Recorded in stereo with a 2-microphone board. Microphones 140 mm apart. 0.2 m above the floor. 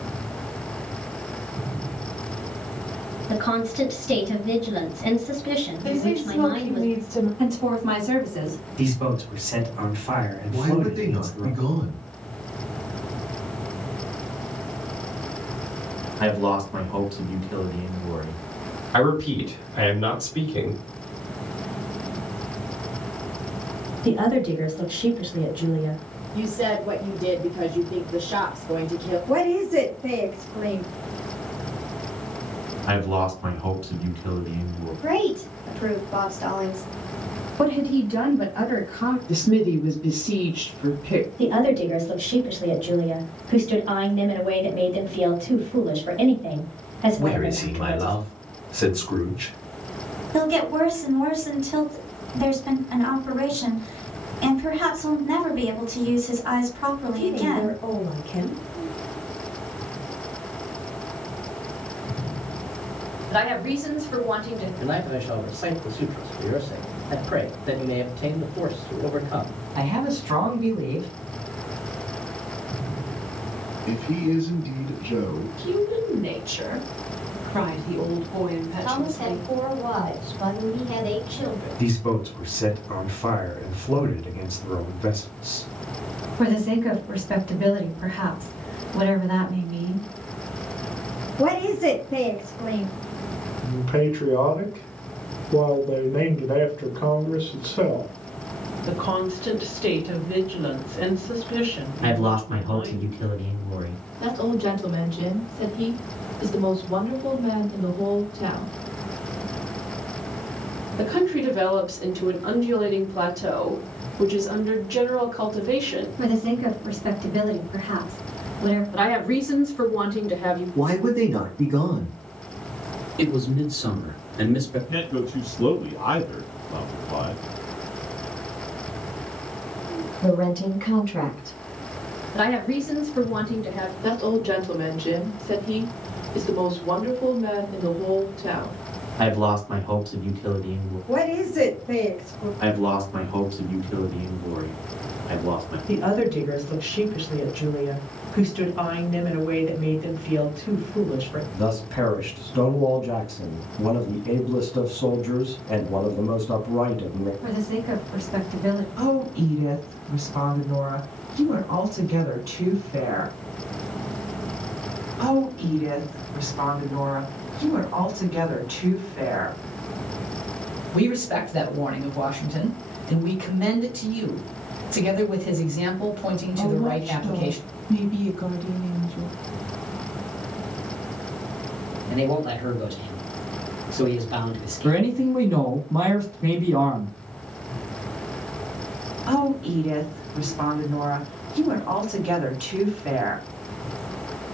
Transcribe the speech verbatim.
The constant state of vigilance and suspicion in which my mind was... leads to henceforth my services. These boats were set on fire and floated. Why would they not be gone? I have lost my hopes of utility and glory. I repeat, I am not speaking. The other diggers looked sheepishly at Julia. You said what you did because you think the shop's going to kill... What is it? They exclaimed. I have lost my hopes of utility and glory. Great, approved Bob Stallings. What had he done but utter cock? The smithy was besieged for pick. The other diggers looked sheepishly at Julia, who stood eyeing them in a way that made them feel too foolish for anything. As Where is he, my love? Said Scrooge. He'll get worse and worse until th there's been an operation, and perhaps he'll never be able to use his eyes properly you again. They're all like him. But I have reasons for wanting to... Tonight I shall recite the sutras for your sake. I pray that you may obtain the force to overcome. I have a strong belief. If he is indeed Joe... Human nature, cried the old boy impetuously. Thomas had four wives, by whom he had eight children. These boats were set on fire and floated against the Roman vessels. For the sake of respectability, perhaps, whatever that may mean. What is it? They exclaimed. Patriotic? Why, they named it after Congress itself. The constant state of vigilance and suspicion. I have lost my hopes of utility and glory. That old gentleman, Jim, said he, is the most wonderful man in the whole town. The country develops into an undulating plateau, which is under general cultivation. For the sake of respectability, perhaps. Whatever. But I have reasons for wanting to have you... Why would they not be gone? It was midsummer, and Miss Beck... Can't go too slowly either, Bob replied. The renting contract. But I have reasons for wanting to have... That old gentleman, Jim, said he, is the most wonderful man in the whole town. I have lost my hopes of utility and glory. What is it? They exclaimed. I have lost my hopes of utility and glory. I have lost my... The other diggers looked sheepishly at Julia, who stood eyeing them in a way that made them feel too foolish for... Thus perished Stonewall Jackson, one of the ablest of soldiers and one of the most upright of men. For the sake of respectability. Oh, Edith, responded Nora, you are altogether too fair. Oh, Edith, responded Nora, you are altogether too fair. We respect that warning of Washington, and we commend it to you, together with his example pointing to oh, the right application. Maybe a guardian angel. And they won't let her go to him, so he is bound to escape. For anything we know, Myers may be armed. Oh, Edith, responded Nora, you are altogether too fair.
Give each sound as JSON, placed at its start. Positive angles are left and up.
{"t": 3.3, "sound": "a woman speaking", "side_deg": 0, "distance_m": 2.0}
{"t": 5.8, "sound": "a woman speaking", "side_deg": 20, "distance_m": 1.2}
{"t": 7.4, "sound": "a woman speaking", "side_deg": -25, "distance_m": 1.2}
{"t": 8.8, "sound": "a man speaking", "side_deg": -15, "distance_m": 1.7}
{"t": 10.5, "sound": "a man speaking", "side_deg": -35, "distance_m": 2.0}
{"t": 16.2, "sound": "a man speaking", "side_deg": -5, "distance_m": 1.2}
{"t": 18.9, "sound": "a man speaking", "side_deg": -30, "distance_m": 2.0}
{"t": 24.1, "sound": "a woman speaking", "side_deg": -10, "distance_m": 1.8}
{"t": 26.3, "sound": "a woman speaking", "side_deg": -35, "distance_m": 1.4}
{"t": 29.3, "sound": "a woman speaking", "side_deg": -20, "distance_m": 1.7}
{"t": 32.9, "sound": "a man speaking", "side_deg": -15, "distance_m": 1.8}
{"t": 35.0, "sound": "a woman speaking", "side_deg": 10, "distance_m": 1.0}
{"t": 37.6, "sound": "a woman speaking", "side_deg": -15, "distance_m": 1.4}
{"t": 39.3, "sound": "a woman speaking", "side_deg": -25, "distance_m": 1.1}
{"t": 41.4, "sound": "a woman speaking", "side_deg": -45, "distance_m": 1.6}
{"t": 47.2, "sound": "a man speaking", "side_deg": 5, "distance_m": 1.1}
{"t": 50.3, "sound": "a woman speaking", "side_deg": -20, "distance_m": 1.6}
{"t": 57.1, "sound": "a woman speaking", "side_deg": 15, "distance_m": 1.0}
{"t": 63.3, "sound": "a woman speaking", "side_deg": -15, "distance_m": 1.5}
{"t": 64.8, "sound": "a man speaking", "side_deg": -25, "distance_m": 1.9}
{"t": 69.8, "sound": "a man speaking", "side_deg": -35, "distance_m": 1.8}
{"t": 73.9, "sound": "a man speaking", "side_deg": -15, "distance_m": 1.4}
{"t": 75.6, "sound": "a woman speaking", "side_deg": -20, "distance_m": 1.5}
{"t": 78.8, "sound": "a woman speaking", "side_deg": -10, "distance_m": 1.9}
{"t": 81.8, "sound": "a man speaking", "side_deg": 15, "distance_m": 1.3}
{"t": 86.4, "sound": "a woman speaking", "side_deg": -15, "distance_m": 1.7}
{"t": 91.4, "sound": "a woman speaking", "side_deg": 10, "distance_m": 1.6}
{"t": 93.6, "sound": "a man speaking", "side_deg": 10, "distance_m": 1.4}
{"t": 98.9, "sound": "a woman speaking", "side_deg": -15, "distance_m": 1.0}
{"t": 102.0, "sound": "a man speaking", "side_deg": -45, "distance_m": 1.9}
{"t": 104.2, "sound": "a woman speaking", "side_deg": -30, "distance_m": 1.9}
{"t": 111.0, "sound": "a woman speaking", "side_deg": -25, "distance_m": 1.2}
{"t": 116.2, "sound": "a woman speaking", "side_deg": -40, "distance_m": 2.0}
{"t": 118.9, "sound": "a woman speaking", "side_deg": 5, "distance_m": 1.6}
{"t": 120.8, "sound": "a man speaking", "side_deg": -20, "distance_m": 1.3}
{"t": 123.2, "sound": "a man speaking", "side_deg": -25, "distance_m": 1.7}
{"t": 124.9, "sound": "a man speaking", "side_deg": 25, "distance_m": 1.1}
{"t": 130.2, "sound": "a woman speaking", "side_deg": 5, "distance_m": 1.9}
{"t": 132.3, "sound": "a woman speaking", "side_deg": 5, "distance_m": 1.3}
{"t": 134.0, "sound": "a woman speaking", "side_deg": -25, "distance_m": 1.9}
{"t": 139.2, "sound": "a man speaking", "side_deg": -30, "distance_m": 1.3}
{"t": 141.1, "sound": "a woman speaking", "side_deg": 5, "distance_m": 1.3}
{"t": 142.6, "sound": "a man speaking", "side_deg": -20, "distance_m": 1.6}
{"t": 145.9, "sound": "a woman speaking", "side_deg": -5, "distance_m": 1.8}
{"t": 151.5, "sound": "a man speaking", "side_deg": 0, "distance_m": 1.8}
{"t": 157.4, "sound": "a woman speaking", "side_deg": -25, "distance_m": 1.1}
{"t": 159.0, "sound": "a woman speaking", "side_deg": -25, "distance_m": 1.7}
{"t": 165.2, "sound": "a woman speaking", "side_deg": -15, "distance_m": 1.4}
{"t": 170.9, "sound": "a man speaking", "side_deg": -10, "distance_m": 1.2}
{"t": 176.6, "sound": "a woman speaking", "side_deg": 0, "distance_m": 2.0}
{"t": 182.1, "sound": "a man speaking", "side_deg": -45, "distance_m": 1.3}
{"t": 184.8, "sound": "a man speaking", "side_deg": -25, "distance_m": 1.2}
{"t": 189.3, "sound": "a woman speaking", "side_deg": -10, "distance_m": 1.0}